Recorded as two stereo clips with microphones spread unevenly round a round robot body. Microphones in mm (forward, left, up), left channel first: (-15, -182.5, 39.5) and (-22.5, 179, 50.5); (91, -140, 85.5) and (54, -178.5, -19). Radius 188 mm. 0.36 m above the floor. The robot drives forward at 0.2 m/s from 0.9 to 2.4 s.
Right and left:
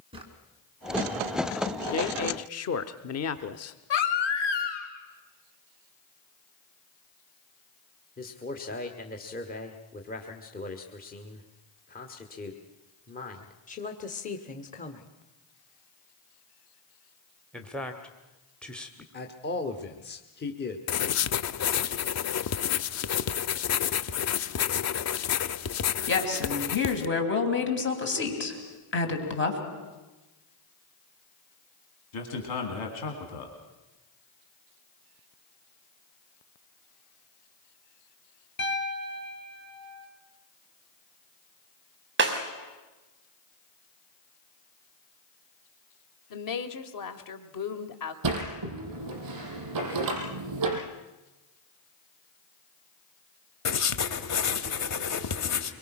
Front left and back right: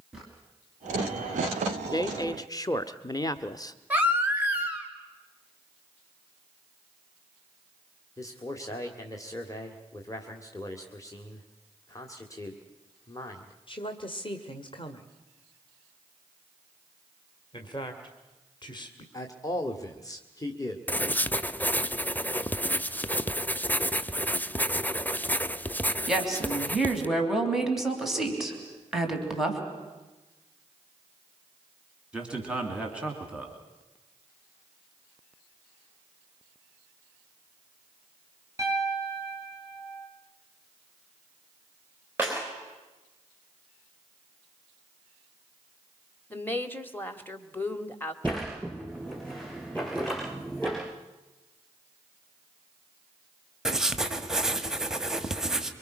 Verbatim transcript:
J H Short, Minneapolis. This foresight and this survey, with reference to what is foreseen, constitute mind. She liked to see things coming. In fact, to speak. At all events, he is. Yes, and here's where Will made himself a seat, added Bluff. Just in time to have chocolate up. The Major's laughter boomed out.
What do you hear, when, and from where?
0.1 s a drawer: 165° left, 2.5 m
1.9 s a woman speaking: 80° right, 1.0 m; by 3.8 s 90° right, 1.0 m
3.9 s a baby crying: 100° right, 3 m
8.2 s a man speaking: 135° right, 1.7 m
13.7 s a woman speaking: 95° right, 1.5 m
17.5 s a man speaking: 170° right, 1.6 m
19.1 s a man speaking: 120° right, 1.6 m
20.9 s writing: 120° right, 0.7 m
26.1 s a woman speaking: 145° right, 3 m
32.1 s a man speaking: 110° right, 3 m
38.6 s a piano: 150° right, 3 m
42.2 s breaking glass: 150° left, 5 m
46.3 s a woman speaking: 90° right, 1.9 m
48.2 s a sliding door: 130° left, 4 m
53.6 s writing: 130° right, 1.4 m